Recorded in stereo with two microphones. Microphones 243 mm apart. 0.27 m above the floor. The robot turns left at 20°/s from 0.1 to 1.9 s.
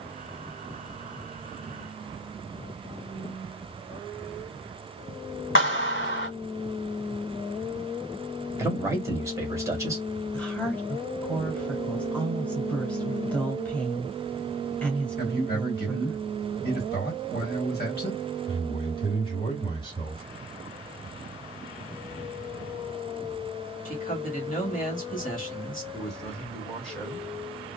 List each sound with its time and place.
5.5 s a clap: 55° left (ahead or behind), 1.6 m
8.6 s a man speaking: 10° right (ahead or behind), 1.2 m
10.3 s a woman speaking: 5° left (ahead or behind), 1.1 m
15.2 s a man speaking: 40° left (ahead or behind), 1.6 m
18.5 s a man speaking: 20° left (ahead or behind), 2.0 m
23.9 s a man speaking: 35° left (ahead or behind), 1.2 m
25.9 s a man speaking: 5° left (ahead or behind), 1.6 m